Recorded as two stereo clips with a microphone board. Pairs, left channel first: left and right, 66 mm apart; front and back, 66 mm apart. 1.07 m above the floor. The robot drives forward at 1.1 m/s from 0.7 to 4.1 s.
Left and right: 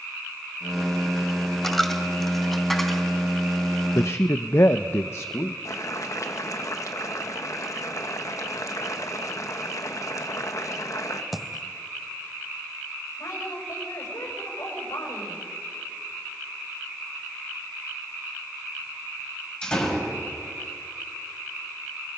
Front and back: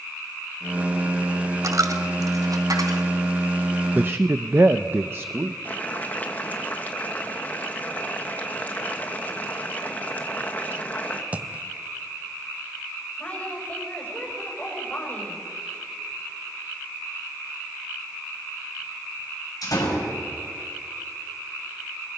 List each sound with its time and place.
1.6 s a dropped coin: 175° left, 1.4 m; by 3.0 s straight behind, 3 m
4.0 s a man speaking: 115° left, 0.5 m; by 5.5 s 130° left, 0.6 m
5.7 s boiling: 60° left, 1.3 m
11.3 s a dropped coin: 175° right, 0.9 m
13.2 s a woman speaking: 65° left, 6 m
19.6 s a door slam: 15° left, 5.5 m